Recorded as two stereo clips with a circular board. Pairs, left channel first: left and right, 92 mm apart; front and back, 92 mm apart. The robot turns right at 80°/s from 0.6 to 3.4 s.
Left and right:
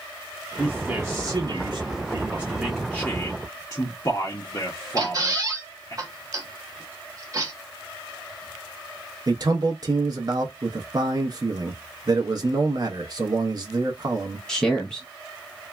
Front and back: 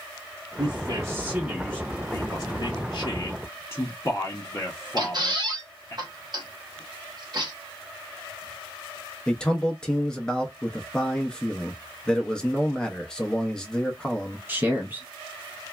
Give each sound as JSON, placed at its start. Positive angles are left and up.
{"t": 0.6, "sound": "a man speaking", "azimuth_deg": -170, "distance_m": 0.7}
{"t": 5.0, "sound": "a squeak", "azimuth_deg": -140, "distance_m": 0.8}
{"t": 9.3, "sound": "a man speaking", "azimuth_deg": -80, "distance_m": 0.5}
{"t": 14.5, "sound": "a man speaking", "azimuth_deg": 160, "distance_m": 0.8}